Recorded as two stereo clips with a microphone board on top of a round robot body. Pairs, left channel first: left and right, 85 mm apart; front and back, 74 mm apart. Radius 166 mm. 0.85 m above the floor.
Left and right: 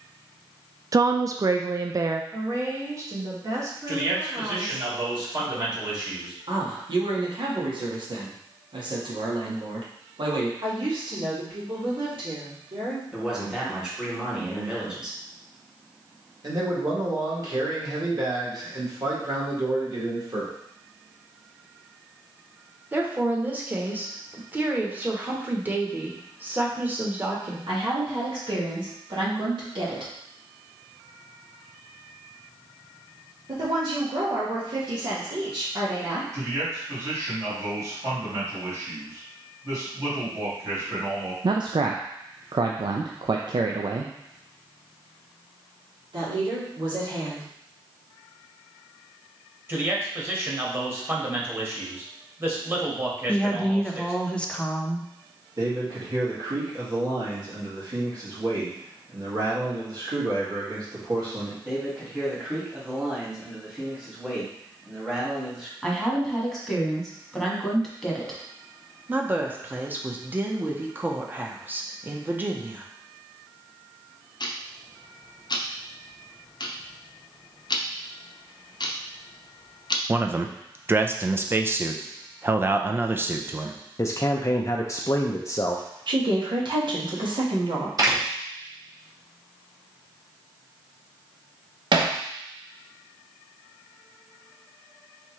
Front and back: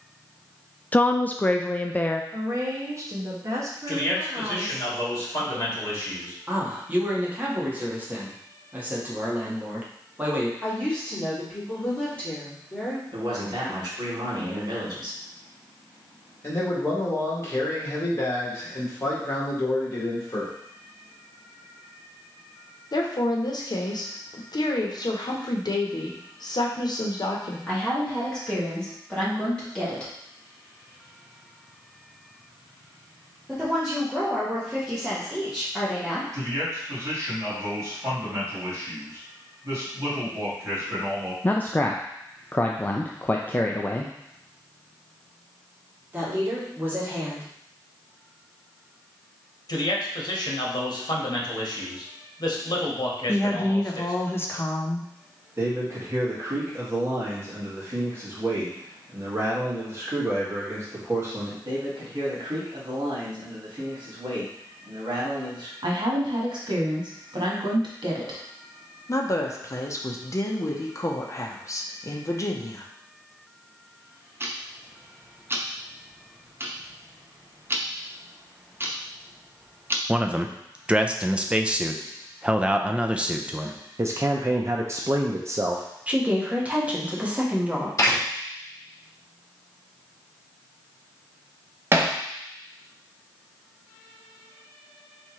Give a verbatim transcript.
Dawn was gravely embarrassed. Arranged in the best room To the in the exposition house. of those fundamental issues, Ah, you were in the cavalry service then, I said to our landlord. Why, wait. I used to know the people who lived here. Very. There wasn't that much free money in the villages. And they would run along carrying heavy bags and fight round the door to get in first. Therefore, in this case, the theory of Sir Humphrey Davy, Saknussemm's document. I haven't had experience, but I'm going to get it. But the ones you grow are worth fifty cents each, are they not? To the exposition of those fundamental issues, this little book has been almost... Not a scrap, cried Blount, quite carried away. That leader was at hand. To the exposition of those fundamental issues, this little book has he been almost... He had need of all his calm. David could hear the creak of the lines under the Phoenix's weight and the rattling of the screwdriver against the porcelain. David could hear the creak of the lines under the Phoenix's weight and the rattling of the... I haven't had experience, but I'm going to get it. My birthplace was Dinwiddie Courthouse in Virginia. One of them, dressed in a spacesuit, held out another suit to him. His campaign had explained itself. She gave her attention to the second drawer.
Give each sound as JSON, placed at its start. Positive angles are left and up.
{"t": 0.9, "sound": "a woman speaking", "azimuth_deg": -65, "distance_m": 0.5}
{"t": 2.3, "sound": "a woman speaking", "azimuth_deg": -140, "distance_m": 1.6}
{"t": 3.9, "sound": "a man speaking", "azimuth_deg": -55, "distance_m": 2.5}
{"t": 6.5, "sound": "a man speaking", "azimuth_deg": -115, "distance_m": 1.4}
{"t": 10.6, "sound": "a woman speaking", "azimuth_deg": -75, "distance_m": 3.0}
{"t": 13.1, "sound": "a man speaking", "azimuth_deg": -170, "distance_m": 2.5}
{"t": 16.4, "sound": "a man speaking", "azimuth_deg": -55, "distance_m": 2.0}
{"t": 22.9, "sound": "a woman speaking", "azimuth_deg": -20, "distance_m": 1.1}
{"t": 27.7, "sound": "a woman speaking", "azimuth_deg": -80, "distance_m": 2.5}
{"t": 33.5, "sound": "a woman speaking", "azimuth_deg": -100, "distance_m": 1.4}
{"t": 36.3, "sound": "a man speaking", "azimuth_deg": -140, "distance_m": 2.5}
{"t": 41.4, "sound": "a man speaking", "azimuth_deg": -65, "distance_m": 0.5}
{"t": 46.1, "sound": "a woman speaking", "azimuth_deg": -115, "distance_m": 2.0}
{"t": 49.7, "sound": "a man speaking", "azimuth_deg": -30, "distance_m": 1.4}
{"t": 53.3, "sound": "a woman speaking", "azimuth_deg": 20, "distance_m": 0.9}
{"t": 55.6, "sound": "a man speaking", "azimuth_deg": -130, "distance_m": 2.0}
{"t": 61.6, "sound": "a man speaking", "azimuth_deg": -170, "distance_m": 2.0}
{"t": 65.8, "sound": "a woman speaking", "azimuth_deg": 180, "distance_m": 1.6}
{"t": 69.1, "sound": "a woman speaking", "azimuth_deg": -30, "distance_m": 0.9}
{"t": 74.4, "sound": "ticking", "azimuth_deg": 120, "distance_m": 0.7}
{"t": 80.1, "sound": "a man speaking", "azimuth_deg": -120, "distance_m": 0.6}
{"t": 84.0, "sound": "a man speaking", "azimuth_deg": 140, "distance_m": 0.6}
{"t": 86.1, "sound": "a woman speaking", "azimuth_deg": -110, "distance_m": 1.3}
{"t": 88.0, "sound": "a door slam", "azimuth_deg": -50, "distance_m": 1.7}
{"t": 91.9, "sound": "hammering", "azimuth_deg": -120, "distance_m": 0.6}